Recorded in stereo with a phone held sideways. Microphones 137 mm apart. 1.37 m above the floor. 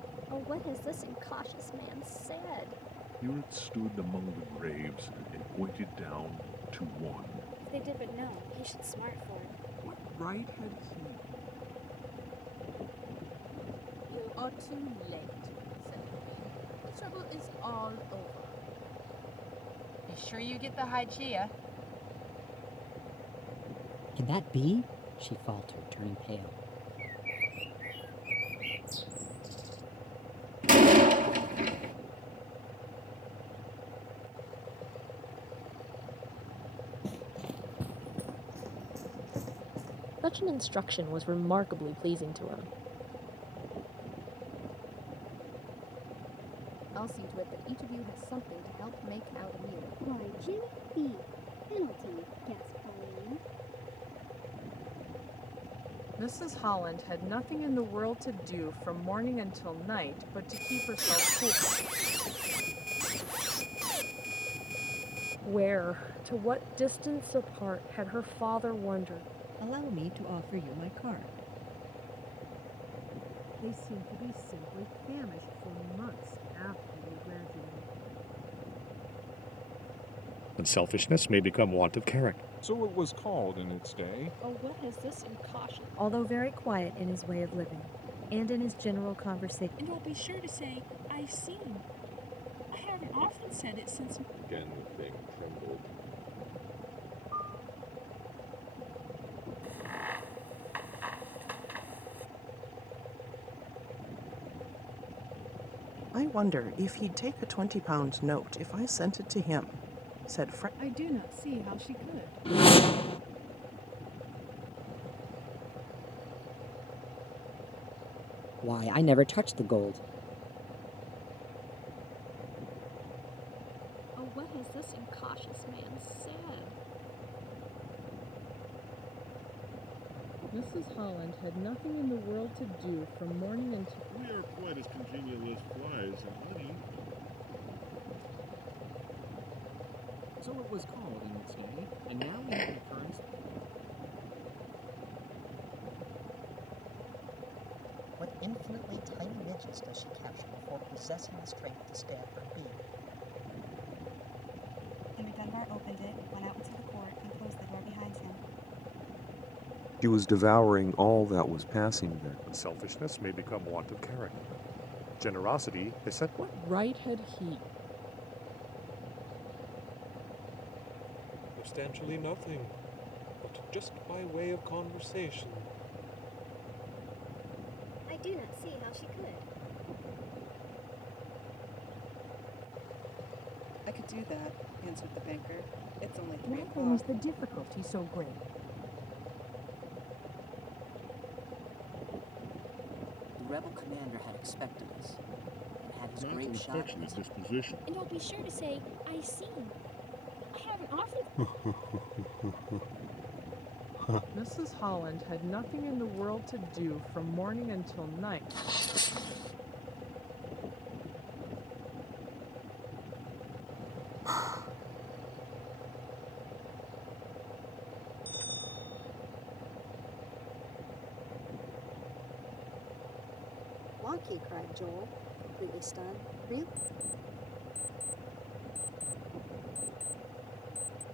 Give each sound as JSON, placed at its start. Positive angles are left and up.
{"t": 0.3, "sound": "a woman speaking", "side_deg": 25}
{"t": 3.2, "sound": "a man speaking", "side_deg": -10}
{"t": 7.6, "sound": "a woman speaking", "side_deg": -75}
{"t": 9.8, "sound": "a woman speaking", "side_deg": 25}
{"t": 14.1, "sound": "a woman speaking", "side_deg": 25}
{"t": 20.1, "sound": "a woman speaking", "side_deg": 10}
{"t": 24.2, "sound": "a man speaking", "side_deg": 40}
{"t": 27.0, "sound": "a bird", "side_deg": -75}
{"t": 30.6, "sound": "a door slam", "side_deg": -70}
{"t": 37.0, "sound": "running footsteps", "side_deg": 0}
{"t": 40.2, "sound": "a woman speaking", "side_deg": -35}
{"t": 47.0, "sound": "a woman speaking", "side_deg": 30}
{"t": 50.0, "sound": "a woman speaking", "side_deg": 55}
{"t": 56.2, "sound": "a woman speaking", "side_deg": 25}
{"t": 60.5, "sound": "a squeak", "side_deg": 0}
{"t": 65.5, "sound": "a woman speaking", "side_deg": -10}
{"t": 69.6, "sound": "a woman speaking", "side_deg": -65}
{"t": 73.6, "sound": "a woman speaking", "side_deg": -20}
{"t": 80.6, "sound": "a man speaking", "side_deg": 75}
{"t": 82.6, "sound": "a man speaking", "side_deg": 50}
{"t": 84.4, "sound": "a woman speaking", "side_deg": -50}
{"t": 86.0, "sound": "a woman speaking", "side_deg": 15}
{"t": 89.8, "sound": "a woman speaking", "side_deg": -70}
{"t": 94.3, "sound": "a man speaking", "side_deg": -85}
{"t": 97.3, "sound": "a piano", "side_deg": -35}
{"t": 99.6, "sound": "a crack", "side_deg": -15}
{"t": 106.1, "sound": "a woman speaking", "side_deg": -20}
{"t": 110.8, "sound": "a woman speaking", "side_deg": -75}
{"t": 112.5, "sound": "a whoosh", "side_deg": 40}
{"t": 118.6, "sound": "a man speaking", "side_deg": 45}
{"t": 124.2, "sound": "a woman speaking", "side_deg": 35}
{"t": 130.5, "sound": "a woman speaking", "side_deg": 35}
{"t": 134.1, "sound": "a man speaking", "side_deg": -85}
{"t": 140.4, "sound": "a man speaking", "side_deg": -45}
{"t": 142.2, "sound": "dishes clattering", "side_deg": 75}
{"t": 148.2, "sound": "a man speaking", "side_deg": -25}
{"t": 155.2, "sound": "a woman speaking", "side_deg": 50}
{"t": 160.0, "sound": "a man speaking", "side_deg": 25}
{"t": 162.5, "sound": "a man speaking", "side_deg": 25}
{"t": 166.4, "sound": "a woman speaking", "side_deg": -35}
{"t": 171.6, "sound": "a man speaking", "side_deg": 70}
{"t": 178.1, "sound": "a woman speaking", "side_deg": 75}
{"t": 183.9, "sound": "a woman speaking", "side_deg": 65}
{"t": 186.5, "sound": "a woman speaking", "side_deg": 30}
{"t": 193.4, "sound": "a man speaking", "side_deg": -30}
{"t": 196.2, "sound": "a man speaking", "side_deg": 80}
{"t": 197.9, "sound": "a woman speaking", "side_deg": -55}
{"t": 201.4, "sound": "laughter", "side_deg": 60}
{"t": 204.3, "sound": "a woman speaking", "side_deg": 25}
{"t": 208.5, "sound": "a sneeze", "side_deg": 30}
{"t": 214.2, "sound": "breathing", "side_deg": -20}
{"t": 218.2, "sound": "a bell", "side_deg": 15}
{"t": 224.0, "sound": "a woman speaking", "side_deg": -30}
{"t": 226.8, "sound": "an alarm clock", "side_deg": 85}